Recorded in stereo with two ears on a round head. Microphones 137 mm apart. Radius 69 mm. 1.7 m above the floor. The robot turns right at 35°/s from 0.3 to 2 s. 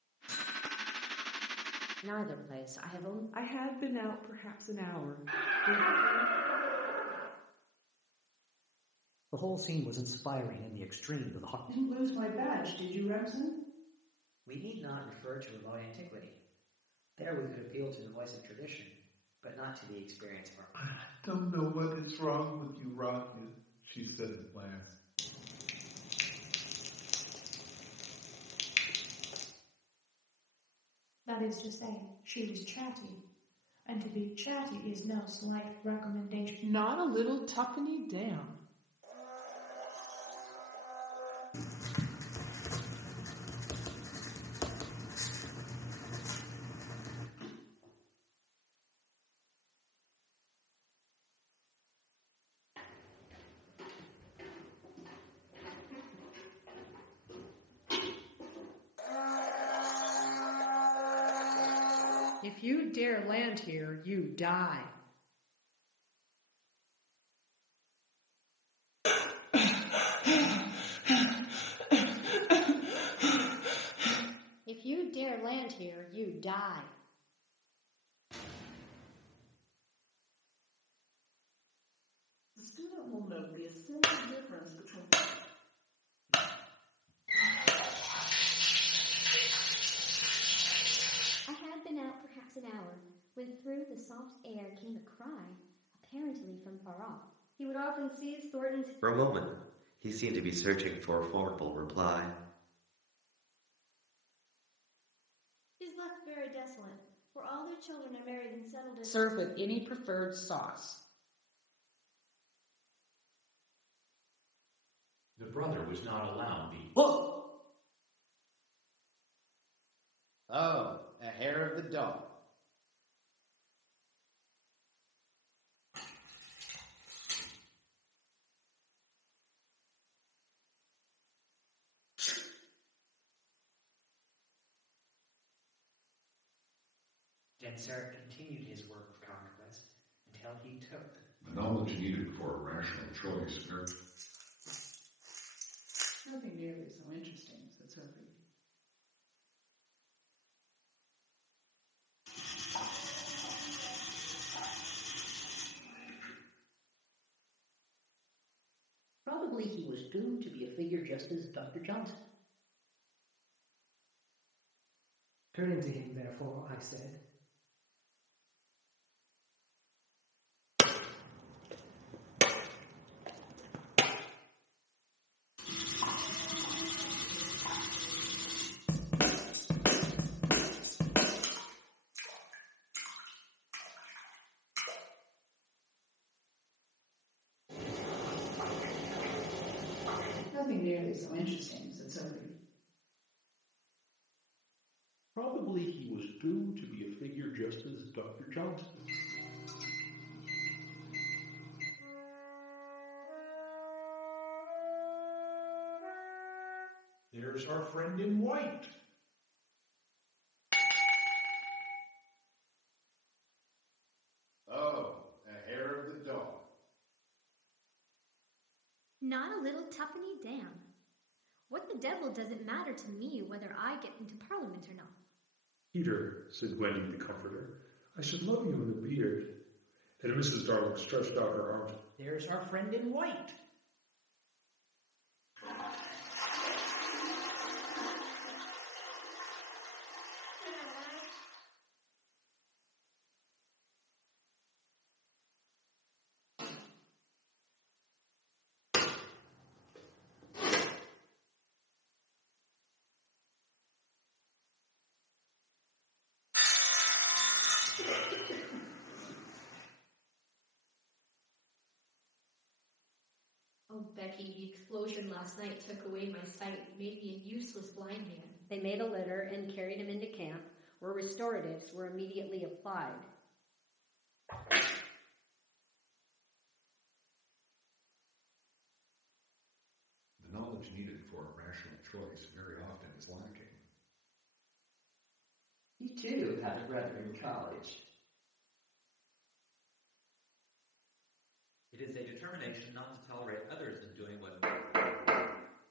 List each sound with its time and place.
0.3 s a buzzer: 20° right, 2.5 m; by 1.4 s 20° left, 2.5 m
2.0 s a woman speaking: 5° right (ahead or behind), 0.9 m
3.3 s a woman speaking: 15° left (ahead or behind), 0.7 m
5.3 s laughter: 90° right, 2 m
9.3 s a man speaking: 15° left (ahead or behind), 0.7 m
11.7 s a woman speaking: 60° right (ahead or behind), 2 m
14.5 s a man speaking: 60° right (ahead or behind), 1.5 m
20.7 s a man speaking: 15° left (ahead or behind), 1.5 m
25.2 s dripping: 45° left (ahead or behind), 0.6 m
31.3 s a woman speaking: 55° left (ahead or behind), 1.6 m
36.6 s a woman speaking: 30° right (ahead or behind), 0.7 m
39.0 s a blender: 50° right (ahead or behind), 1.2 m
41.5 s writing: 20° left (ahead or behind), 0.6 m
47.4 s a drawer: 25° left (ahead or behind), 2.5 m
52.8 s footsteps: 10° right (ahead or behind), 1.9 m; by 58.7 s 15° left (ahead or behind), 3 m
59.0 s a blender: 65° left (ahead or behind), 0.9 m
62.4 s a woman speaking: 65° left (ahead or behind), 0.6 m
69.0 s breathing: 45° left (ahead or behind), 0.7 m
74.7 s a woman speaking: 30° left (ahead or behind), 0.6 m
78.3 s an explosion: centre (ahead or behind), 1.4 m
82.6 s a woman speaking: 20° left (ahead or behind), 3 m
84.0 s a clunk: 45° left (ahead or behind), 0.6 m
87.3 s a running tap: 30° left (ahead or behind), 1.4 m
91.5 s a woman speaking: 5° left (ahead or behind), 0.7 m
97.6 s a woman speaking: 5° left (ahead or behind), 0.8 m
99.0 s a man speaking: 80° right, 0.8 m
105.8 s a woman speaking: 40° left (ahead or behind), 1.0 m
109.0 s a woman speaking: 25° left (ahead or behind), 0.6 m
115.4 s a man speaking: 80° right, 2.5 m
117.0 s a shout: 10° left (ahead or behind), 1.6 m
120.5 s a man speaking: 35° right (ahead or behind), 0.8 m
125.9 s a camera shutter: 15° right (ahead or behind), 3 m
132.2 s a sneeze: 65° left (ahead or behind), 0.8 m
137.6 s a man speaking: 5° left (ahead or behind), 4 m
141.4 s a man speaking: 5° left (ahead or behind), 3.5 m
143.9 s keys jangling: 20° right (ahead or behind), 0.6 m
146.2 s a woman speaking: 80° right, 1.7 m
152.3 s cutlery clinking: 45° left (ahead or behind), 1.5 m
159.3 s a man speaking: 60° right (ahead or behind), 1.2 m
165.5 s a man speaking: 55° right (ahead or behind), 0.9 m
170.8 s hammering: 45° right (ahead or behind), 0.5 m
175.6 s cutlery clinking: 35° left (ahead or behind), 1.5 m
178.9 s a snare drum: 15° left (ahead or behind), 0.8 m
181.4 s a splash: 20° right (ahead or behind), 1.1 m
187.7 s boiling: 35° right (ahead or behind), 3 m
190.5 s a woman speaking: 55° left (ahead or behind), 1.7 m
195.4 s a man speaking: 50° left (ahead or behind), 0.9 m
198.9 s a microwave: 45° left (ahead or behind), 2.5 m
202.0 s a flute: 15° right (ahead or behind), 1.0 m
207.3 s a man speaking: 45° left (ahead or behind), 2 m
210.7 s a bell: 10° left (ahead or behind), 1.1 m
214.7 s a man speaking: 30° right (ahead or behind), 3 m
219.2 s a woman speaking: 80° right, 0.6 m
225.9 s a man speaking: 75° right (ahead or behind), 1.3 m
232.2 s a man speaking: 50° right (ahead or behind), 0.9 m
235.6 s a toilet flushing: 25° left (ahead or behind), 2 m
240.6 s a squeak: 10° left (ahead or behind), 1.1 m
246.6 s a snare drum: 35° right (ahead or behind), 2.5 m
248.9 s hammering: centre (ahead or behind), 1.8 m
250.5 s a whoosh: 30° left (ahead or behind), 1.8 m
256.5 s sawing: 15° right (ahead or behind), 1.4 m
257.9 s a cough: 20° left (ahead or behind), 0.6 m
263.9 s a woman speaking: 5° left (ahead or behind), 3.5 m
268.7 s a woman speaking: 5° left (ahead or behind), 0.6 m
274.5 s a crack: 10° right (ahead or behind), 1.5 m
280.4 s a man speaking: 70° right (ahead or behind), 1.3 m
286.0 s a woman speaking: 50° right (ahead or behind), 1.5 m
291.9 s a man speaking: 65° left (ahead or behind), 1.4 m
294.6 s knocking: 30° right (ahead or behind), 0.9 m